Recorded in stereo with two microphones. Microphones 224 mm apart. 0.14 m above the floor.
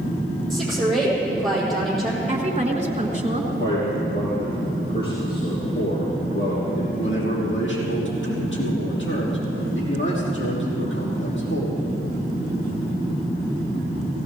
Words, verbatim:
Six or eight, replied Johnny Chuck. Everybody was punctual. Quiet component persons of four. Well, whenever a relation holds between two or more terms, it unites the terms into a complex whole.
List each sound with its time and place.
0.5 s a woman speaking: centre (ahead or behind), 5 m
2.3 s a woman speaking: 30° right (ahead or behind), 1.5 m
3.6 s a man speaking: 50° left (ahead or behind), 4 m
7.0 s a man speaking: 60° left (ahead or behind), 5.5 m